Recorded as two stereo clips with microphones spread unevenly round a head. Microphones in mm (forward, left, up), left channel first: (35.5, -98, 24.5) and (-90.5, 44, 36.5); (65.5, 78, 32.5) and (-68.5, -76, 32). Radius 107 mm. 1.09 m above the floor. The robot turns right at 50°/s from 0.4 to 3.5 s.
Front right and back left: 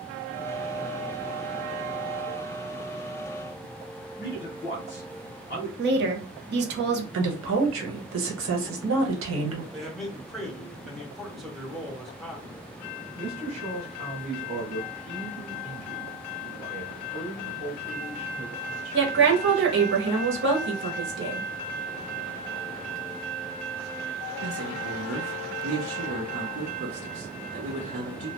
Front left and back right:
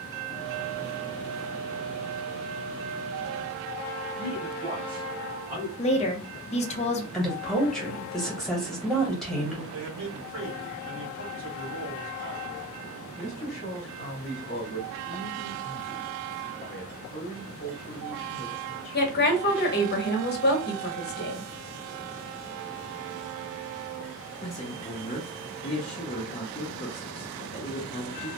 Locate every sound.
4.2 s a man speaking: 65° right, 1.2 m
5.8 s a woman speaking: 105° left, 0.5 m
7.1 s a woman speaking: 135° left, 1.1 m
9.7 s a man speaking: 135° right, 1.3 m
13.2 s a man speaking: 90° left, 0.9 m
18.9 s a woman speaking: 95° left, 0.8 m
24.4 s a man speaking: 110° left, 0.6 m